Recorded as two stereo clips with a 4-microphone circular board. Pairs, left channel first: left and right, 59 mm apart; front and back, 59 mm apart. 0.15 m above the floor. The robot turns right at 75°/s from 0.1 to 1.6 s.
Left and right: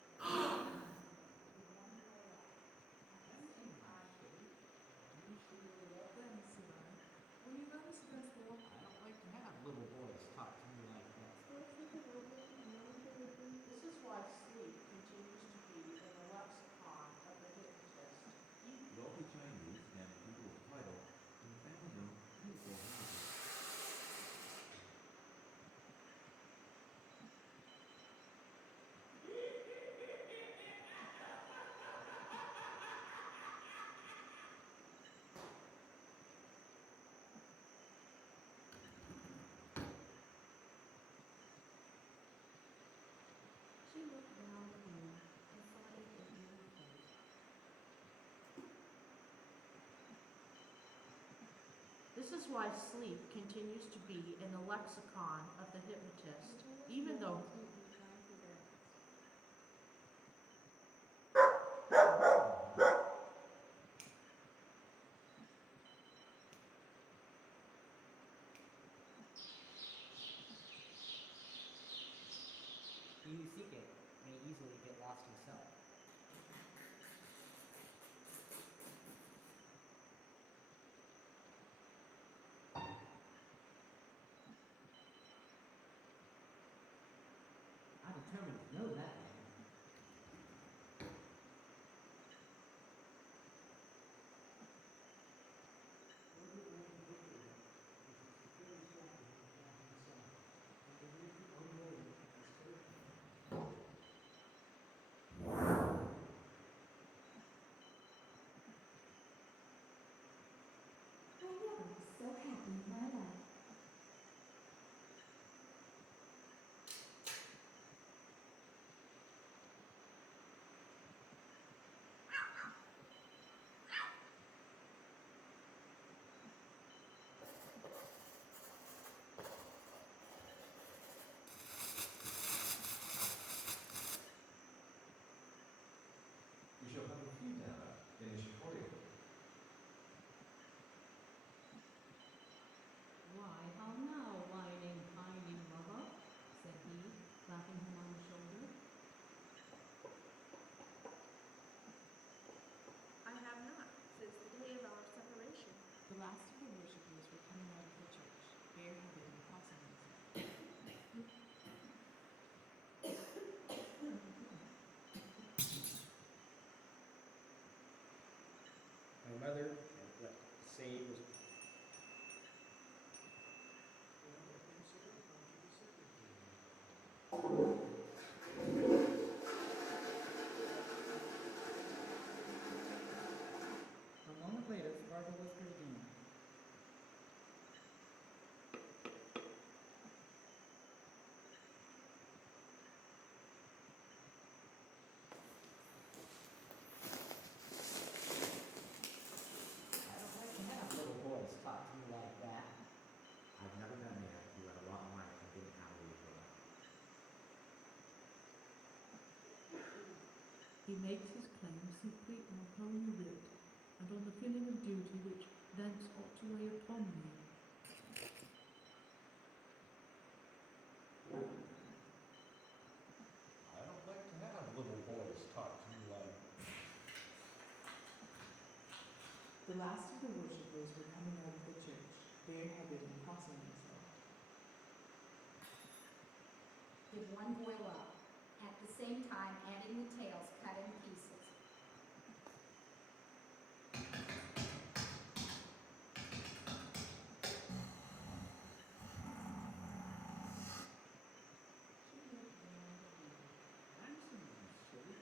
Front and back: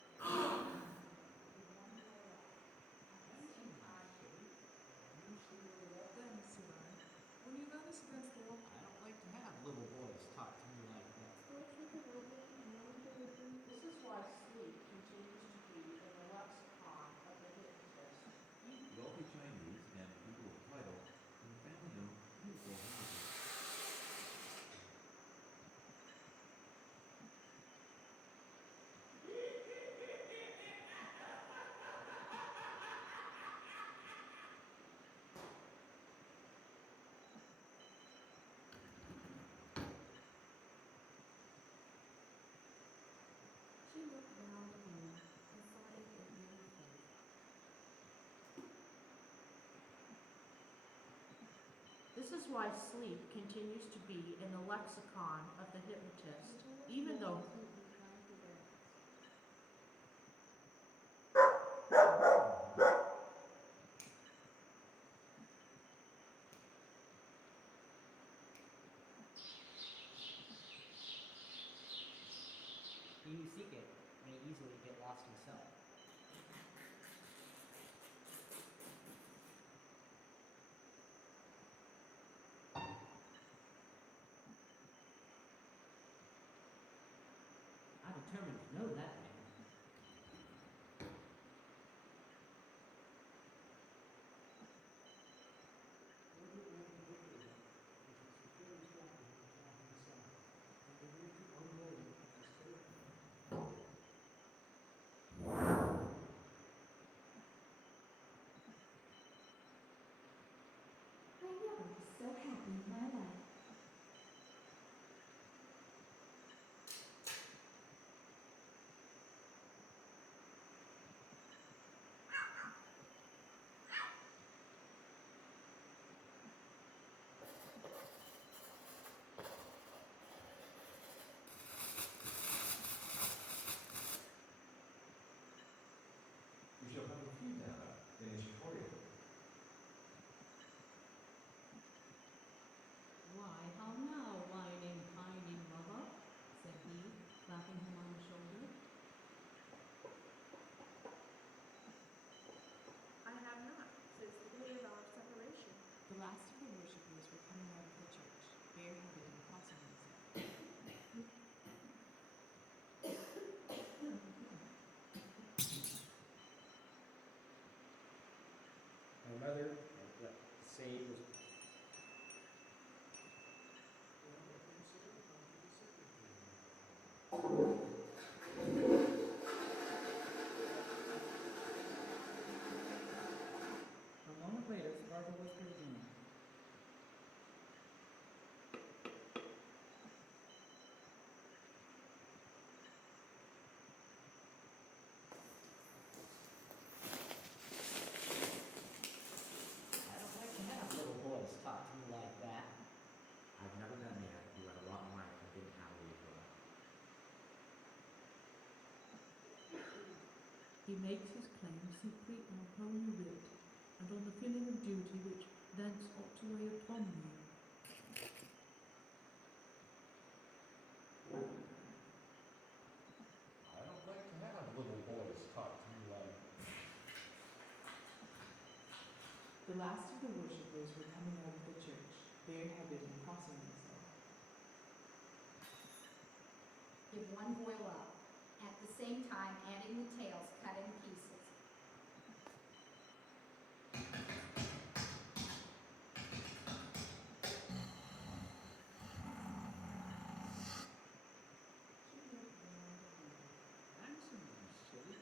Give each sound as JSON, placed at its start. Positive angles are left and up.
{"t": 0.2, "sound": "a gasp", "azimuth_deg": -30, "distance_m": 2.0}
{"t": 1.5, "sound": "a woman speaking", "azimuth_deg": 60, "distance_m": 4.5}
{"t": 3.2, "sound": "a man speaking", "azimuth_deg": 155, "distance_m": 4.5}
{"t": 6.2, "sound": "a woman speaking", "azimuth_deg": 90, "distance_m": 1.8}
{"t": 8.7, "sound": "a man speaking", "azimuth_deg": 70, "distance_m": 1.5}
{"t": 11.4, "sound": "a woman speaking", "azimuth_deg": 125, "distance_m": 3.5}
{"t": 13.7, "sound": "a woman speaking", "azimuth_deg": 0, "distance_m": 5.0}
{"t": 18.9, "sound": "a man speaking", "azimuth_deg": 110, "distance_m": 3.0}
{"t": 22.6, "sound": "frying", "azimuth_deg": 65, "distance_m": 4.5}
{"t": 24.7, "sound": "a piano", "azimuth_deg": 45, "distance_m": 6.0}
{"t": 29.1, "sound": "laughter", "azimuth_deg": 145, "distance_m": 3.5}
{"t": 35.4, "sound": "an explosion", "azimuth_deg": -15, "distance_m": 2.5}
{"t": 38.7, "sound": "a drawer", "azimuth_deg": 60, "distance_m": 0.9}
{"t": 43.9, "sound": "a woman speaking", "azimuth_deg": -160, "distance_m": 1.7}
{"t": 48.4, "sound": "a splash", "azimuth_deg": 65, "distance_m": 2.5}
{"t": 52.2, "sound": "a woman speaking", "azimuth_deg": -40, "distance_m": 1.4}
{"t": 56.4, "sound": "a woman speaking", "azimuth_deg": -175, "distance_m": 3.0}
{"t": 61.4, "sound": "a dog barking", "azimuth_deg": -5, "distance_m": 0.7}
{"t": 64.0, "sound": "a finger snap", "azimuth_deg": -15, "distance_m": 2.5}
{"t": 69.4, "sound": "a bird", "azimuth_deg": 125, "distance_m": 3.5}
{"t": 73.2, "sound": "a man speaking", "azimuth_deg": -125, "distance_m": 1.4}
{"t": 76.1, "sound": "tearing paper", "azimuth_deg": 140, "distance_m": 3.5}
{"t": 82.8, "sound": "a piano", "azimuth_deg": 80, "distance_m": 5.0}
{"t": 88.0, "sound": "a man speaking", "azimuth_deg": -65, "distance_m": 1.7}
{"t": 90.0, "sound": "a drawer", "azimuth_deg": 30, "distance_m": 1.5}
{"t": 96.3, "sound": "a man speaking", "azimuth_deg": 95, "distance_m": 3.5}
{"t": 102.9, "sound": "a doorbell", "azimuth_deg": 40, "distance_m": 3.0}
{"t": 105.3, "sound": "a whoosh", "azimuth_deg": 95, "distance_m": 2.5}
{"t": 111.4, "sound": "a woman speaking", "azimuth_deg": 60, "distance_m": 2.5}
{"t": 116.9, "sound": "a camera shutter", "azimuth_deg": -20, "distance_m": 4.5}
{"t": 122.3, "sound": "an explosion", "azimuth_deg": -165, "distance_m": 0.8}
{"t": 127.4, "sound": "writing", "azimuth_deg": 120, "distance_m": 3.5}
{"t": 131.5, "sound": "tearing paper", "azimuth_deg": 0, "distance_m": 1.0}
{"t": 136.8, "sound": "a man speaking", "azimuth_deg": -10, "distance_m": 5.0}
{"t": 143.2, "sound": "a woman speaking", "azimuth_deg": -35, "distance_m": 1.2}
{"t": 149.7, "sound": "knocking", "azimuth_deg": -165, "distance_m": 3.0}
{"t": 153.2, "sound": "a woman speaking", "azimuth_deg": -175, "distance_m": 1.6}
{"t": 156.1, "sound": "a woman speaking", "azimuth_deg": 60, "distance_m": 1.1}
{"t": 160.3, "sound": "a cough", "azimuth_deg": 30, "distance_m": 4.5}
{"t": 165.6, "sound": "a clunk", "azimuth_deg": -70, "distance_m": 1.2}
{"t": 169.2, "sound": "a man speaking", "azimuth_deg": 20, "distance_m": 2.0}
{"t": 171.3, "sound": "a bell", "azimuth_deg": -140, "distance_m": 1.9}
{"t": 174.2, "sound": "a man speaking", "azimuth_deg": -20, "distance_m": 4.0}
{"t": 177.3, "sound": "a toilet flushing", "azimuth_deg": 60, "distance_m": 3.0}
{"t": 184.2, "sound": "a man speaking", "azimuth_deg": -145, "distance_m": 1.8}
{"t": 188.7, "sound": "knocking", "azimuth_deg": -45, "distance_m": 1.0}
{"t": 195.3, "sound": "footsteps", "azimuth_deg": -165, "distance_m": 2.5}
{"t": 200.0, "sound": "a man speaking", "azimuth_deg": 95, "distance_m": 3.5}
{"t": 203.6, "sound": "a man speaking", "azimuth_deg": 90, "distance_m": 1.6}
{"t": 209.4, "sound": "a sneeze", "azimuth_deg": 80, "distance_m": 2.5}
{"t": 210.9, "sound": "a woman speaking", "azimuth_deg": 45, "distance_m": 1.4}
{"t": 217.8, "sound": "scissors", "azimuth_deg": -50, "distance_m": 0.7}
{"t": 221.2, "sound": "a piano", "azimuth_deg": 15, "distance_m": 3.5}
{"t": 223.6, "sound": "a man speaking", "azimuth_deg": -165, "distance_m": 4.0}
{"t": 226.6, "sound": "crumpling", "azimuth_deg": 5, "distance_m": 4.5}
{"t": 229.7, "sound": "a woman speaking", "azimuth_deg": 120, "distance_m": 5.0}
{"t": 235.6, "sound": "cutlery clinking", "azimuth_deg": 30, "distance_m": 4.0}
{"t": 237.1, "sound": "a woman speaking", "azimuth_deg": 55, "distance_m": 2.5}
{"t": 242.5, "sound": "footsteps", "azimuth_deg": -95, "distance_m": 1.4}
{"t": 243.9, "sound": "typing on a keyboard", "azimuth_deg": 5, "distance_m": 5.5}
{"t": 247.7, "sound": "snoring", "azimuth_deg": 75, "distance_m": 0.7}
{"t": 252.0, "sound": "a woman speaking", "azimuth_deg": -145, "distance_m": 3.0}
{"t": 254.0, "sound": "a man speaking", "azimuth_deg": 75, "distance_m": 1.7}